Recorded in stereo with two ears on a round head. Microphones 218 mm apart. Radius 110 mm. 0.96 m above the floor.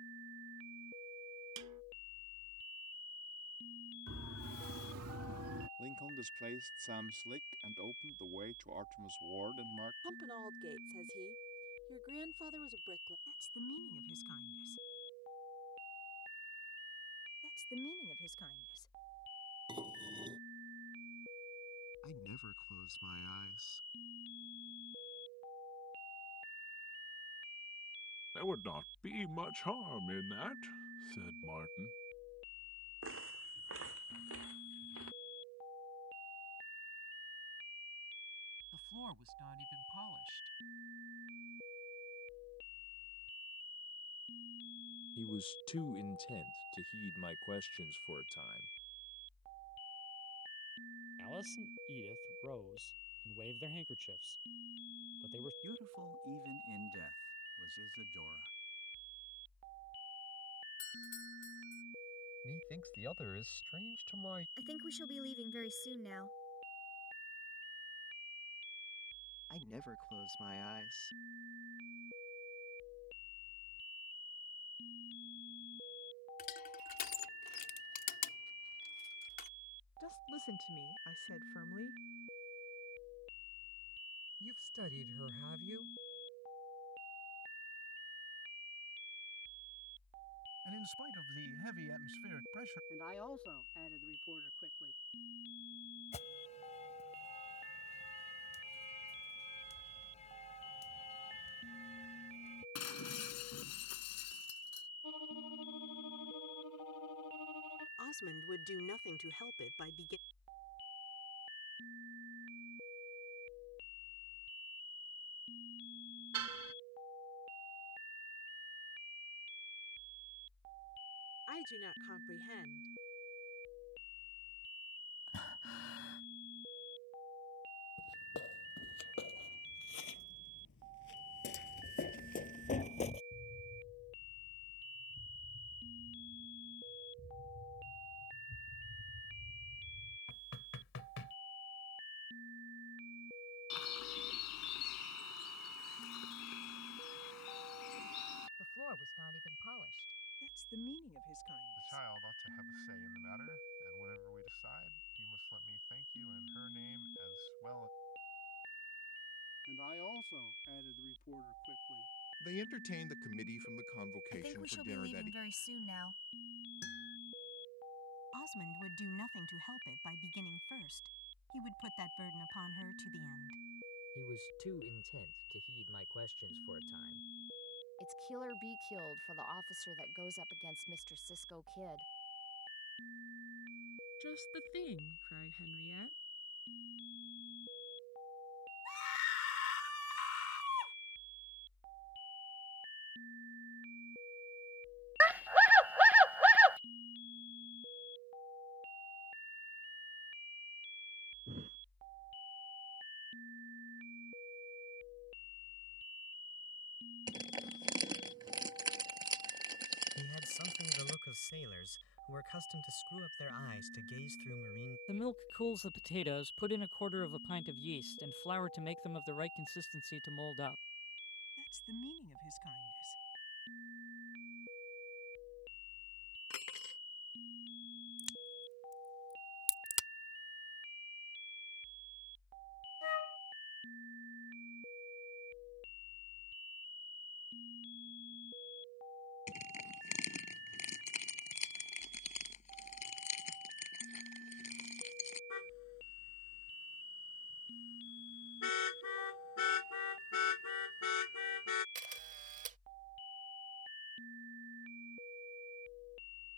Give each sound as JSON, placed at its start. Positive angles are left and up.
{"t": 1.6, "sound": "a snare drum", "side_deg": -80}
{"t": 4.1, "sound": "a siren", "side_deg": -60}
{"t": 5.8, "sound": "a man speaking", "side_deg": -30}
{"t": 10.0, "sound": "a woman speaking", "side_deg": -20}
{"t": 13.3, "sound": "a woman speaking", "side_deg": 80}
{"t": 17.4, "sound": "a woman speaking", "side_deg": 15}
{"t": 19.7, "sound": "dishes clattering", "side_deg": -20}
{"t": 22.0, "sound": "a man speaking", "side_deg": 85}
{"t": 28.4, "sound": "a man speaking", "side_deg": 5}
{"t": 33.0, "sound": "footsteps", "side_deg": -55}
{"t": 38.7, "sound": "a woman speaking", "side_deg": -70}
{"t": 45.2, "sound": "a man speaking", "side_deg": 20}
{"t": 51.2, "sound": "a man speaking", "side_deg": 0}
{"t": 55.6, "sound": "a man speaking", "side_deg": -70}
{"t": 60.8, "sound": "a doorbell", "side_deg": 55}
{"t": 62.4, "sound": "a man speaking", "side_deg": 5}
{"t": 64.6, "sound": "a woman speaking", "side_deg": 0}
{"t": 69.5, "sound": "a man speaking", "side_deg": 5}
{"t": 76.4, "sound": "crushing", "side_deg": 40}
{"t": 80.0, "sound": "a woman speaking", "side_deg": 70}
{"t": 84.4, "sound": "a woman speaking", "side_deg": -50}
{"t": 90.7, "sound": "a man speaking", "side_deg": -75}
{"t": 92.9, "sound": "a man speaking", "side_deg": 5}
{"t": 96.1, "sound": "an alarm", "side_deg": 30}
{"t": 102.8, "sound": "breaking glass", "side_deg": 70}
{"t": 105.0, "sound": "a violin", "side_deg": 85}
{"t": 108.0, "sound": "a woman speaking", "side_deg": 60}
{"t": 116.3, "sound": "a car horn", "side_deg": -80}
{"t": 121.5, "sound": "a woman speaking", "side_deg": 40}
{"t": 125.3, "sound": "breathing", "side_deg": 65}
{"t": 128.0, "sound": "footsteps", "side_deg": 45}
{"t": 133.3, "sound": "an explosion", "side_deg": 60}
{"t": 140.3, "sound": "knocking", "side_deg": 55}
{"t": 143.7, "sound": "a bird", "side_deg": 70}
{"t": 148.6, "sound": "a woman speaking", "side_deg": 75}
{"t": 150.4, "sound": "a woman speaking", "side_deg": 30}
{"t": 151.8, "sound": "a man speaking", "side_deg": -85}
{"t": 159.7, "sound": "a man speaking", "side_deg": 35}
{"t": 162.4, "sound": "a man speaking", "side_deg": 35}
{"t": 164.3, "sound": "a woman speaking", "side_deg": 65}
{"t": 166.8, "sound": "a guitar", "side_deg": 45}
{"t": 168.3, "sound": "a woman speaking", "side_deg": 80}
{"t": 174.2, "sound": "a man speaking", "side_deg": 75}
{"t": 178.0, "sound": "a woman speaking", "side_deg": 0}
{"t": 184.2, "sound": "a woman speaking", "side_deg": 75}
{"t": 188.8, "sound": "a scream", "side_deg": 70}
{"t": 195.2, "sound": "a scream", "side_deg": -5}
{"t": 201.5, "sound": "a thud", "side_deg": -30}
{"t": 207.3, "sound": "crushing", "side_deg": -15}
{"t": 210.2, "sound": "a man speaking", "side_deg": 60}
{"t": 215.1, "sound": "a man speaking", "side_deg": 25}
{"t": 221.6, "sound": "a woman speaking", "side_deg": 35}
{"t": 226.5, "sound": "cutlery clinking", "side_deg": 60}
{"t": 228.2, "sound": "a crack", "side_deg": -5}
{"t": 233.0, "sound": "a flute", "side_deg": 80}
{"t": 239.5, "sound": "crushing", "side_deg": 30}
{"t": 245.5, "sound": "a car horn", "side_deg": 85}
{"t": 251.9, "sound": "a camera shutter", "side_deg": -30}